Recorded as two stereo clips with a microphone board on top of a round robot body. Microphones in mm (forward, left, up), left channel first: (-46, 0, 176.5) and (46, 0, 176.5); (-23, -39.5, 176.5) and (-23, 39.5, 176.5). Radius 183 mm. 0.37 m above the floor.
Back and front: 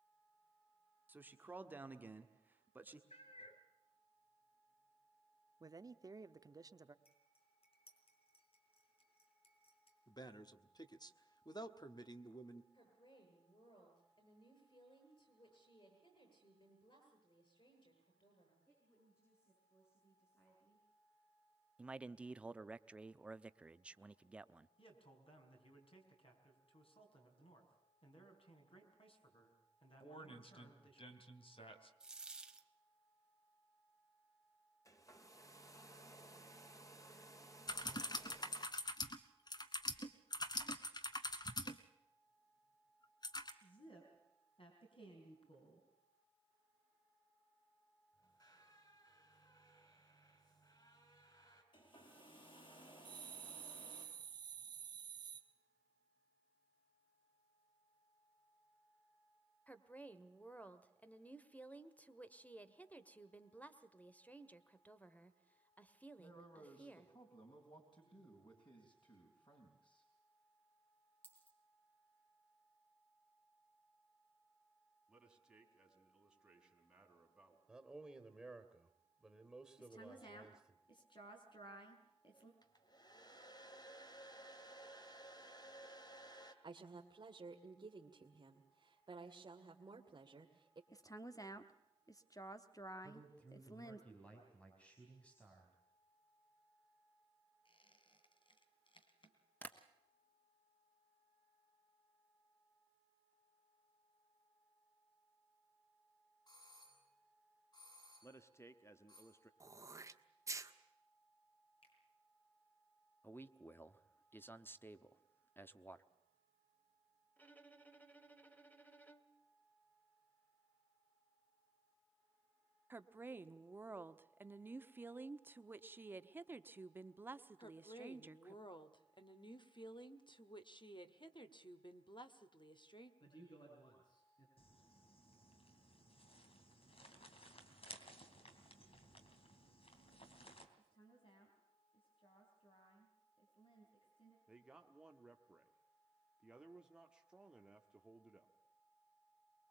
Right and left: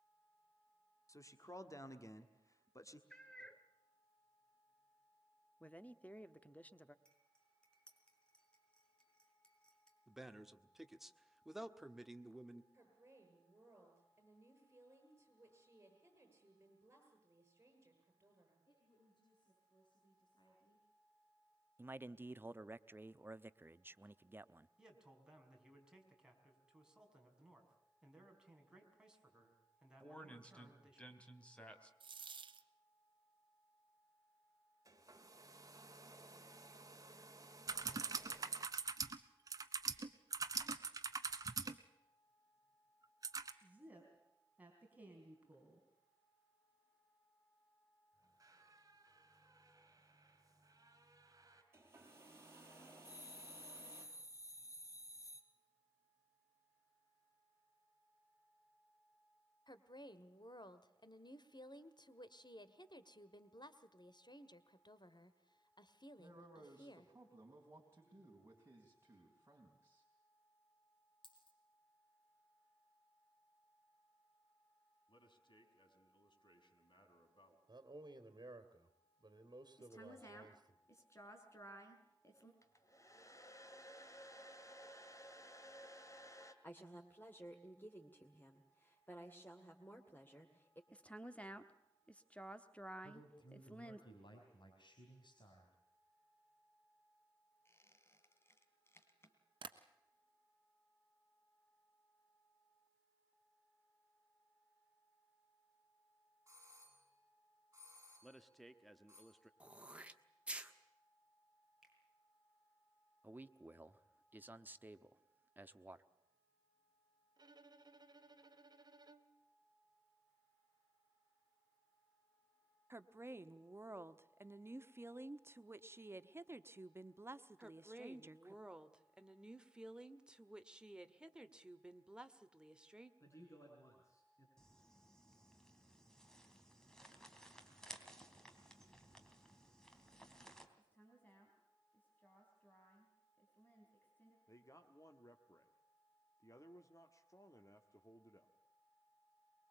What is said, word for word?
So she crawled down again, but she... With any theory of the conditions of our... The banners of the pickets, without permitting the women... Her brain whirled, and a new feeling to which she had hitherto been blessedly a stranger crept over her. It wouldn't do simplicity society. He might indeed hold a rectory or a vicarage when he could get one. He had told them that he would take the captive to a sultan of the north, and there obtain a great price for her. And that for an instant, Denton sat. Zip at the candy pull. Her brain whirled, and a new feeling to which she had hitherto been blessedly a stranger crept over her, a feeling there arose of fear. The problem of what to do with his two friends. Let us take as an illustration a matter about... Not only in America, but in most civilized nations. His tongue was out, his jaws dry, its... I shall have pleasure in giving to him, but I shall have more pleasure if... His tongue was out, his jaws dry, its limbs... light like shooting star. Let us take as an illustration... A weak will is unstable as water. Her brain whirled, and a new feeling to which she had hitherto been blessedly a stranger. Her brain whirled, and a new feeling to which she had hitherto been blessedly a stranger. But you go at once. His tongue was out, his jaws dry, its limbs extended. They got one rep ray. The other was not strong enough to hold it up.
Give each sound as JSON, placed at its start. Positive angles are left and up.
{"t": 1.1, "sound": "a man speaking", "azimuth_deg": -65, "distance_m": 1.9}
{"t": 3.1, "sound": "a cat meowing", "azimuth_deg": -170, "distance_m": 1.9}
{"t": 5.6, "sound": "a man speaking", "azimuth_deg": -25, "distance_m": 1.2}
{"t": 7.0, "sound": "cutlery clinking", "azimuth_deg": -170, "distance_m": 4.5}
{"t": 10.1, "sound": "a man speaking", "azimuth_deg": 175, "distance_m": 1.8}
{"t": 12.7, "sound": "a woman speaking", "azimuth_deg": 150, "distance_m": 9.5}
{"t": 18.7, "sound": "a woman speaking", "azimuth_deg": -115, "distance_m": 8.5}
{"t": 21.8, "sound": "a man speaking", "azimuth_deg": 65, "distance_m": 0.9}
{"t": 24.8, "sound": "a man speaking", "azimuth_deg": 170, "distance_m": 5.5}
{"t": 30.0, "sound": "a man speaking", "azimuth_deg": -165, "distance_m": 3.5}
{"t": 32.0, "sound": "a dropped coin", "azimuth_deg": 85, "distance_m": 1.1}
{"t": 34.9, "sound": "a hair dryer", "azimuth_deg": 130, "distance_m": 2.0}
{"t": 37.7, "sound": "typing on a keyboard", "azimuth_deg": 135, "distance_m": 0.9}
{"t": 43.6, "sound": "a woman speaking", "azimuth_deg": 160, "distance_m": 4.0}
{"t": 48.1, "sound": "a squeak", "azimuth_deg": 135, "distance_m": 5.0}
{"t": 51.7, "sound": "a hair dryer", "azimuth_deg": 145, "distance_m": 5.0}
{"t": 53.0, "sound": "a bell", "azimuth_deg": -45, "distance_m": 1.4}
{"t": 59.7, "sound": "a woman speaking", "azimuth_deg": -105, "distance_m": 1.7}
{"t": 66.2, "sound": "a man speaking", "azimuth_deg": 145, "distance_m": 3.5}
{"t": 71.2, "sound": "a dropped coin", "azimuth_deg": -105, "distance_m": 6.0}
{"t": 75.1, "sound": "a man speaking", "azimuth_deg": -80, "distance_m": 5.0}
{"t": 77.7, "sound": "a man speaking", "azimuth_deg": 90, "distance_m": 2.0}
{"t": 79.8, "sound": "a woman speaking", "azimuth_deg": -145, "distance_m": 6.0}
{"t": 82.6, "sound": "a hair dryer", "azimuth_deg": -140, "distance_m": 2.5}
{"t": 86.6, "sound": "a woman speaking", "azimuth_deg": -30, "distance_m": 2.5}
{"t": 90.9, "sound": "a woman speaking", "azimuth_deg": -160, "distance_m": 1.5}
{"t": 93.0, "sound": "a man speaking", "azimuth_deg": -105, "distance_m": 5.0}
{"t": 97.7, "sound": "a squeak", "azimuth_deg": -150, "distance_m": 2.5}
{"t": 99.6, "sound": "tapping", "azimuth_deg": 105, "distance_m": 1.4}
{"t": 106.5, "sound": "a doorbell", "azimuth_deg": 140, "distance_m": 9.0}
{"t": 108.2, "sound": "a man speaking", "azimuth_deg": 180, "distance_m": 1.5}
{"t": 109.6, "sound": "throat clearing", "azimuth_deg": 25, "distance_m": 1.7}
{"t": 111.8, "sound": "a finger snap", "azimuth_deg": 175, "distance_m": 8.0}
{"t": 113.2, "sound": "a man speaking", "azimuth_deg": 135, "distance_m": 1.3}
{"t": 117.4, "sound": "a violin", "azimuth_deg": 110, "distance_m": 1.8}
{"t": 122.9, "sound": "a woman speaking", "azimuth_deg": 55, "distance_m": 1.3}
{"t": 127.6, "sound": "a woman speaking", "azimuth_deg": 165, "distance_m": 1.8}
{"t": 133.2, "sound": "a man speaking", "azimuth_deg": -140, "distance_m": 5.0}
{"t": 134.6, "sound": "crumpling", "azimuth_deg": -175, "distance_m": 3.0}
{"t": 140.8, "sound": "a woman speaking", "azimuth_deg": -160, "distance_m": 4.0}
{"t": 144.5, "sound": "a man speaking", "azimuth_deg": -75, "distance_m": 1.6}